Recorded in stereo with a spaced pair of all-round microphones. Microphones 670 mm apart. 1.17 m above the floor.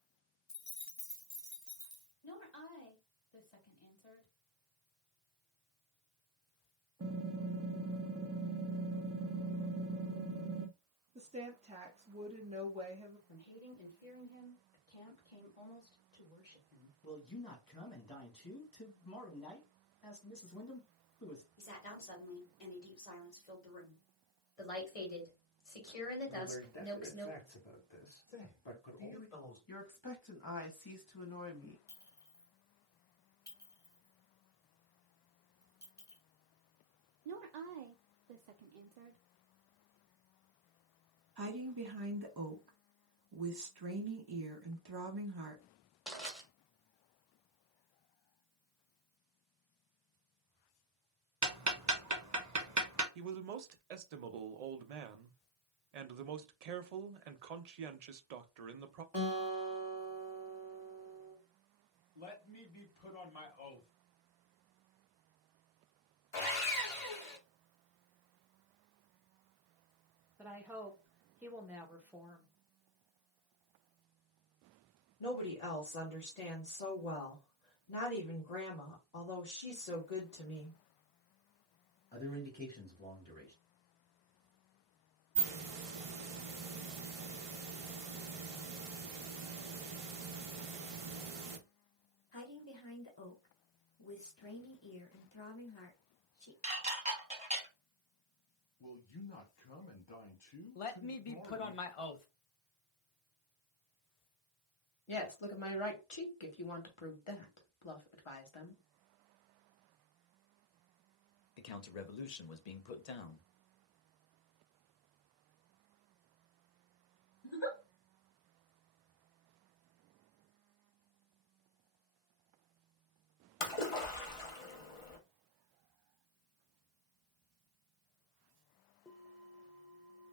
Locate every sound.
0.5 s keys jangling: 45° left (ahead or behind), 0.5 m; by 2.1 s 10° right (ahead or behind), 1.1 m
2.2 s a woman speaking: 70° left (ahead or behind), 1.4 m
7.0 s typing on a keyboard: 20° right (ahead or behind), 0.6 m
11.2 s a woman speaking: 10° right (ahead or behind), 0.5 m
13.3 s a woman speaking: 60° left (ahead or behind), 0.9 m
17.0 s a man speaking: 30° left (ahead or behind), 1.3 m
21.6 s a woman speaking: 55° left (ahead or behind), 1.2 m
24.6 s a woman speaking: 60° left (ahead or behind), 1.3 m
26.3 s a man speaking: 40° left (ahead or behind), 1.0 m
28.3 s a man speaking: 60° left (ahead or behind), 1.1 m
29.7 s a woman speaking: 35° left (ahead or behind), 1.0 m
31.9 s a clink: 15° left (ahead or behind), 0.7 m
37.2 s a woman speaking: 80° right, 0.5 m
41.4 s a woman speaking: 40° right (ahead or behind), 0.6 m
46.1 s crushing: centre (ahead or behind), 1.2 m
51.4 s ticking: 30° right (ahead or behind), 0.6 m
53.1 s a man speaking: 65° right (ahead or behind), 0.6 m
59.1 s a guitar: 45° left (ahead or behind), 1.4 m
62.1 s a man speaking: 60° left (ahead or behind), 1.2 m
66.3 s sawing: 55° left (ahead or behind), 1.1 m
70.4 s a woman speaking: 5° right (ahead or behind), 0.7 m
75.2 s a woman speaking: 70° left (ahead or behind), 0.9 m
82.1 s a man speaking: 10° left (ahead or behind), 1.1 m
85.3 s a hiss: 55° right (ahead or behind), 0.7 m
92.3 s a woman speaking: 40° left (ahead or behind), 0.8 m
96.6 s dishes clattering: 10° right (ahead or behind), 0.7 m
98.8 s a man speaking: 40° left (ahead or behind), 0.6 m
100.8 s a man speaking: 55° left (ahead or behind), 0.6 m
105.1 s a woman speaking: 45° left (ahead or behind), 0.9 m
111.6 s a man speaking: 70° left (ahead or behind), 0.6 m
117.4 s a giggle: 40° left (ahead or behind), 1.1 m
123.6 s a splash: 50° left (ahead or behind), 0.8 m
129.1 s a bell: centre (ahead or behind), 0.6 m